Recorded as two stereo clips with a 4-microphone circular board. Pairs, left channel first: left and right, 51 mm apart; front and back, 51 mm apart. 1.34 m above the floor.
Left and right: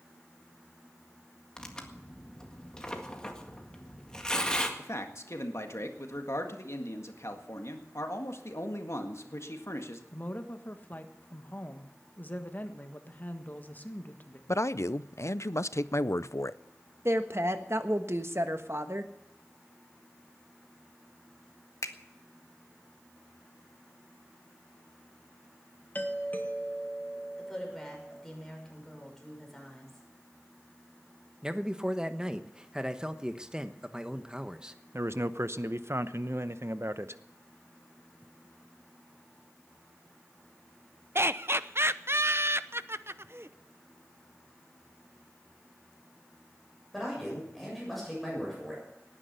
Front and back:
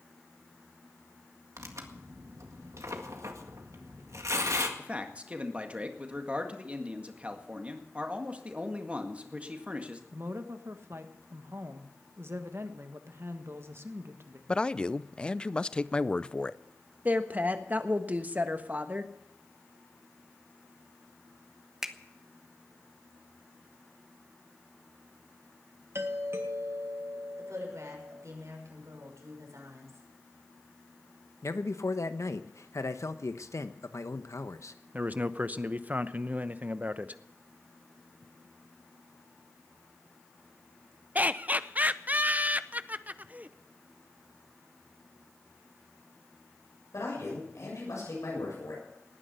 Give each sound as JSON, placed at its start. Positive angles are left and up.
{"t": 1.6, "sound": "tearing paper", "azimuth_deg": 165, "distance_m": 1.8}
{"t": 4.8, "sound": "a man speaking", "azimuth_deg": 115, "distance_m": 1.9}
{"t": 10.1, "sound": "a woman speaking", "azimuth_deg": 145, "distance_m": 1.5}
{"t": 14.5, "sound": "a man speaking", "azimuth_deg": 70, "distance_m": 0.6}
{"t": 17.1, "sound": "a woman speaking", "azimuth_deg": -120, "distance_m": 1.3}
{"t": 21.8, "sound": "a finger snap", "azimuth_deg": 100, "distance_m": 1.1}
{"t": 25.9, "sound": "a doorbell", "azimuth_deg": 145, "distance_m": 1.8}
{"t": 27.4, "sound": "a woman speaking", "azimuth_deg": 175, "distance_m": 6.0}
{"t": 31.4, "sound": "a man speaking", "azimuth_deg": -15, "distance_m": 1.1}
{"t": 34.9, "sound": "a man speaking", "azimuth_deg": -120, "distance_m": 0.8}
{"t": 41.1, "sound": "laughter", "azimuth_deg": -125, "distance_m": 0.8}
{"t": 46.9, "sound": "a man speaking", "azimuth_deg": 0, "distance_m": 7.5}